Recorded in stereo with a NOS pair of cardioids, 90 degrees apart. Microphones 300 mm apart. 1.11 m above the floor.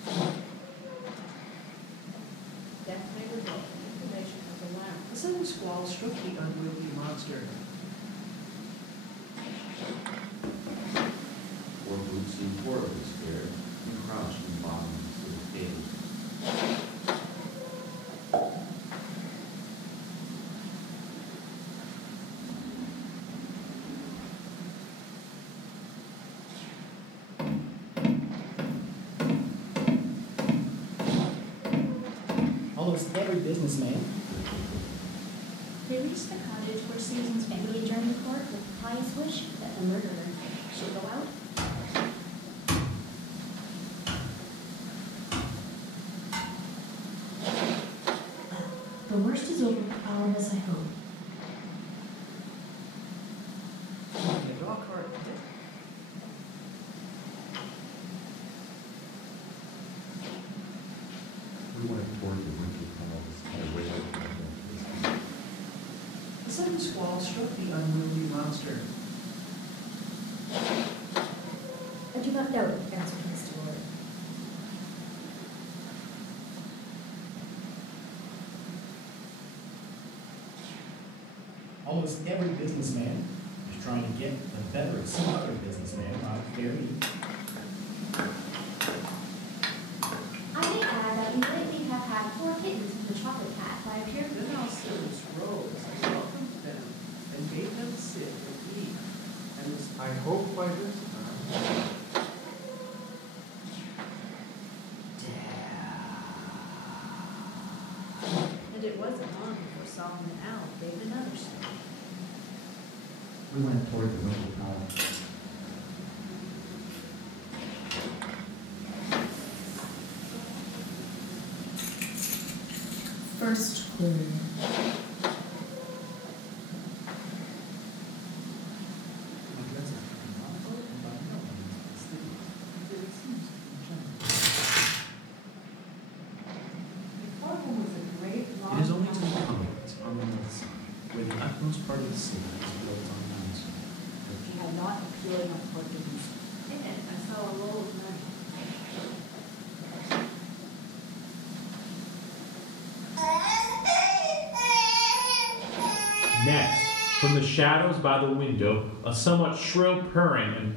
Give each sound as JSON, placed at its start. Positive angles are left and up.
{"t": 2.9, "sound": "a woman speaking", "azimuth_deg": 20, "distance_m": 0.5}
{"t": 5.1, "sound": "a man speaking", "azimuth_deg": -55, "distance_m": 0.8}
{"t": 10.4, "sound": "knocking", "azimuth_deg": 60, "distance_m": 0.7}
{"t": 11.8, "sound": "a man speaking", "azimuth_deg": -55, "distance_m": 0.8}
{"t": 18.3, "sound": "a pop", "azimuth_deg": -60, "distance_m": 1.1}
{"t": 22.4, "sound": "a splash", "azimuth_deg": -40, "distance_m": 0.9}
{"t": 27.4, "sound": "a rattle", "azimuth_deg": -5, "distance_m": 0.5}
{"t": 32.8, "sound": "a man speaking", "azimuth_deg": -15, "distance_m": 0.7}
{"t": 34.3, "sound": "knocking", "azimuth_deg": -25, "distance_m": 0.6}
{"t": 35.9, "sound": "a woman speaking", "azimuth_deg": -10, "distance_m": 0.8}
{"t": 37.5, "sound": "a woman speaking", "azimuth_deg": -15, "distance_m": 0.7}
{"t": 41.6, "sound": "an alarm clock", "azimuth_deg": -45, "distance_m": 1.0}
{"t": 46.3, "sound": "dishes clattering", "azimuth_deg": -65, "distance_m": 0.9}
{"t": 48.5, "sound": "a woman speaking", "azimuth_deg": -30, "distance_m": 1.2}
{"t": 54.4, "sound": "a man speaking", "azimuth_deg": -55, "distance_m": 0.6}
{"t": 61.7, "sound": "a man speaking", "azimuth_deg": 40, "distance_m": 0.6}
{"t": 66.4, "sound": "a man speaking", "azimuth_deg": -55, "distance_m": 1.1}
{"t": 72.1, "sound": "a woman speaking", "azimuth_deg": -20, "distance_m": 0.7}
{"t": 81.8, "sound": "a man speaking", "azimuth_deg": -35, "distance_m": 1.1}
{"t": 87.0, "sound": "chopping", "azimuth_deg": -70, "distance_m": 0.6}
{"t": 90.5, "sound": "a woman speaking", "azimuth_deg": -35, "distance_m": 1.1}
{"t": 94.3, "sound": "a woman speaking", "azimuth_deg": -45, "distance_m": 0.7}
{"t": 100.0, "sound": "a man speaking", "azimuth_deg": -10, "distance_m": 0.5}
{"t": 105.2, "sound": "whispering", "azimuth_deg": -30, "distance_m": 1.2}
{"t": 108.7, "sound": "a woman speaking", "azimuth_deg": 55, "distance_m": 0.6}
{"t": 113.5, "sound": "a man speaking", "azimuth_deg": -35, "distance_m": 1.2}
{"t": 114.9, "sound": "dishes clattering", "azimuth_deg": -55, "distance_m": 1.0}
{"t": 121.8, "sound": "keys jangling", "azimuth_deg": 60, "distance_m": 0.6}
{"t": 123.2, "sound": "a woman speaking", "azimuth_deg": 35, "distance_m": 0.6}
{"t": 129.5, "sound": "a man speaking", "azimuth_deg": -35, "distance_m": 0.5}
{"t": 134.2, "sound": "crumpling", "azimuth_deg": -40, "distance_m": 0.9}
{"t": 137.2, "sound": "a woman speaking", "azimuth_deg": -35, "distance_m": 1.2}
{"t": 138.7, "sound": "a man speaking", "azimuth_deg": -60, "distance_m": 0.7}
{"t": 144.4, "sound": "a man speaking", "azimuth_deg": 60, "distance_m": 0.5}
{"t": 146.7, "sound": "a woman speaking", "azimuth_deg": -70, "distance_m": 0.8}
{"t": 153.2, "sound": "a baby crying", "azimuth_deg": -50, "distance_m": 0.7}
{"t": 156.3, "sound": "a man speaking", "azimuth_deg": 50, "distance_m": 0.5}